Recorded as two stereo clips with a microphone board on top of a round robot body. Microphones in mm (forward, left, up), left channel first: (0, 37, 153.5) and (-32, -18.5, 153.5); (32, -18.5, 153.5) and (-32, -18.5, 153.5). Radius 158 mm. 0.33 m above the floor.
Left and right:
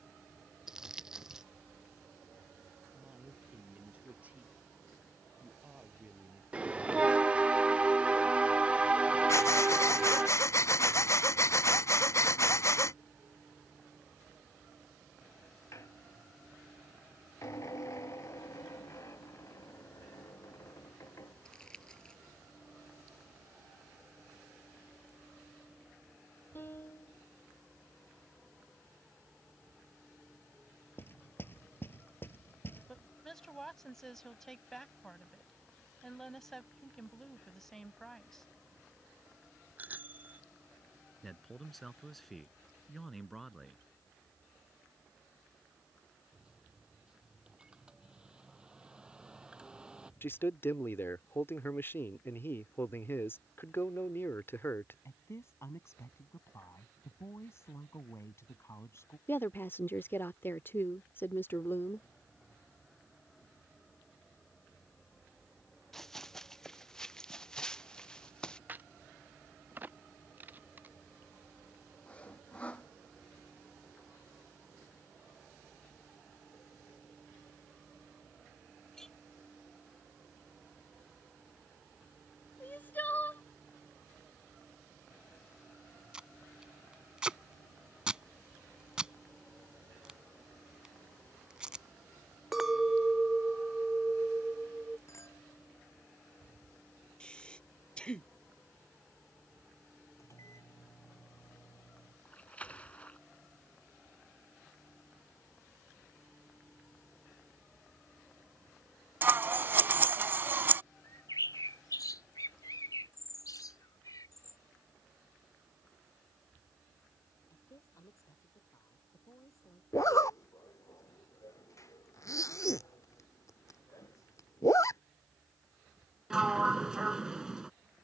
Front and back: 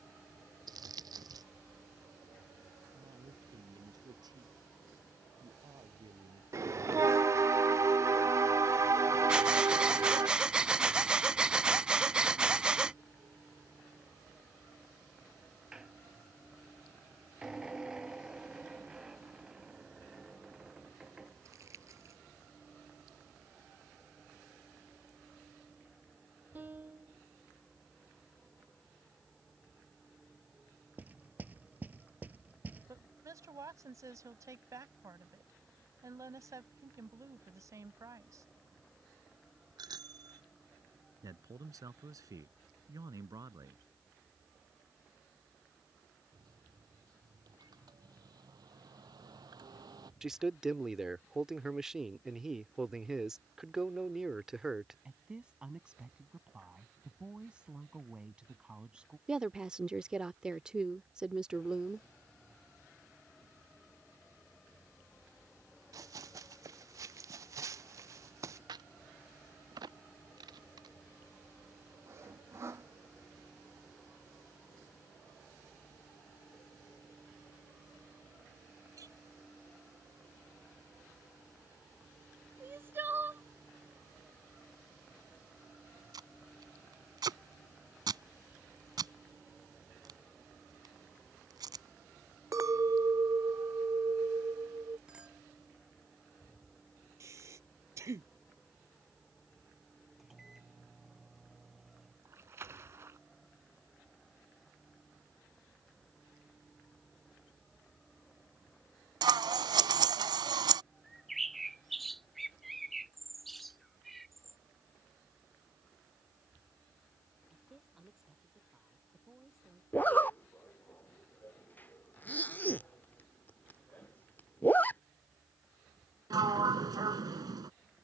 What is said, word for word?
My opinions critique. You are really Mister Watson says he'll take back part of it and let us have pink and blue for the same price. Ned pulled himself to his feet, yawning broadly. She stood dimly there, holding her machine, and he, holding his, could go no nearer to hurt. At this unexpected reply, the boys slunk away to the college school. The other passengers get off there, too, said Mister Bloom.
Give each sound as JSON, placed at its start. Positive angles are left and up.
{"t": 0.7, "sound": "crumpling", "azimuth_deg": 160}
{"t": 2.9, "sound": "a woman speaking", "azimuth_deg": 175}
{"t": 6.5, "sound": "a bell", "azimuth_deg": 175}
{"t": 9.3, "sound": "breathing", "azimuth_deg": 105}
{"t": 15.7, "sound": "a squeak", "azimuth_deg": 100}
{"t": 21.4, "sound": "crumpling", "azimuth_deg": 135}
{"t": 26.6, "sound": "a piano", "azimuth_deg": 115}
{"t": 31.0, "sound": "knocking", "azimuth_deg": 115}
{"t": 32.9, "sound": "a woman speaking", "azimuth_deg": 145}
{"t": 39.8, "sound": "a bicycle bell", "azimuth_deg": 175}
{"t": 41.2, "sound": "a man speaking", "azimuth_deg": 145}
{"t": 46.3, "sound": "a microwave", "azimuth_deg": 165}
{"t": 50.2, "sound": "a man speaking", "azimuth_deg": 100}
{"t": 55.0, "sound": "a woman speaking", "azimuth_deg": 105}
{"t": 59.3, "sound": "a woman speaking", "azimuth_deg": 105}
{"t": 65.9, "sound": "running footsteps", "azimuth_deg": 145}
{"t": 68.7, "sound": "a crack", "azimuth_deg": 180}
{"t": 72.1, "sound": "sawing", "azimuth_deg": 130}
{"t": 78.9, "sound": "a clink", "azimuth_deg": 145}
{"t": 82.6, "sound": "crying", "azimuth_deg": 120}
{"t": 86.1, "sound": "tape being pulled", "azimuth_deg": 165}
{"t": 92.5, "sound": "a clink", "azimuth_deg": 155}
{"t": 95.1, "sound": "a clink", "azimuth_deg": 105}
{"t": 97.2, "sound": "breathing", "azimuth_deg": 135}
{"t": 100.2, "sound": "a microwave", "azimuth_deg": 95}
{"t": 102.2, "sound": "a splash", "azimuth_deg": 130}
{"t": 109.2, "sound": "scissors", "azimuth_deg": 180}
{"t": 111.0, "sound": "a bird", "azimuth_deg": 90}
{"t": 117.5, "sound": "a woman speaking", "azimuth_deg": 95}
{"t": 119.9, "sound": "a zipper", "azimuth_deg": 55}
{"t": 126.3, "sound": "a sliding door", "azimuth_deg": 160}